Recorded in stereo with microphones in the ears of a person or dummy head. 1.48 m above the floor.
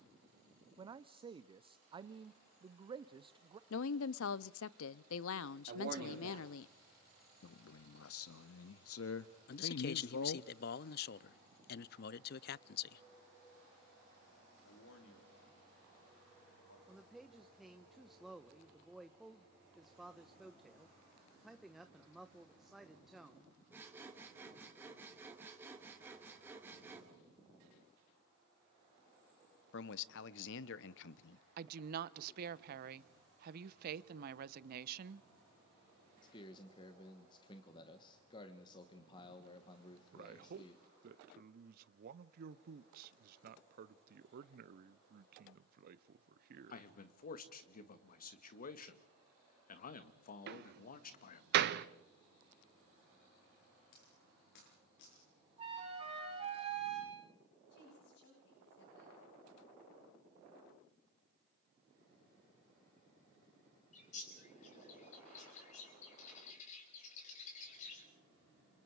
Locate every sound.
0.8 s a man speaking: 30° right (ahead or behind), 0.6 m
3.7 s a woman speaking: 70° left (ahead or behind), 0.6 m
5.7 s a man speaking: 55° right (ahead or behind), 4.5 m
7.4 s a man speaking: 65° left (ahead or behind), 0.6 m
9.5 s a man speaking: 50° left (ahead or behind), 0.5 m
14.7 s a man speaking: 80° left, 3.5 m
16.9 s a man speaking: centre (ahead or behind), 0.9 m
23.7 s sawing: 10° right (ahead or behind), 3 m
29.7 s a man speaking: 70° left (ahead or behind), 0.8 m
31.6 s a woman speaking: 50° right (ahead or behind), 0.9 m
36.2 s a man speaking: 30° left (ahead or behind), 1.4 m
40.1 s a man speaking: 50° right (ahead or behind), 0.6 m
46.7 s a man speaking: 45° left (ahead or behind), 1.5 m
50.5 s a door slam: 60° right (ahead or behind), 1.0 m
53.9 s a dropped coin: 65° left (ahead or behind), 8 m
55.6 s a flute: 35° right (ahead or behind), 5.5 m
57.7 s a woman speaking: 85° left, 9 m
63.9 s a bird: 45° left (ahead or behind), 5 m